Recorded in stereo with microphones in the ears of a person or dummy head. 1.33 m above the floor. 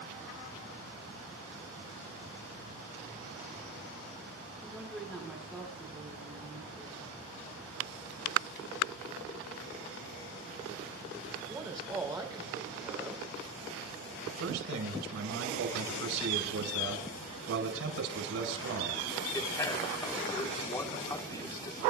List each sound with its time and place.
4.6 s a woman speaking: 5° right (ahead or behind), 9.5 m
11.5 s a man speaking: 15° right (ahead or behind), 4 m
14.3 s a man speaking: 85° right, 5 m
19.3 s a man speaking: 20° left (ahead or behind), 2 m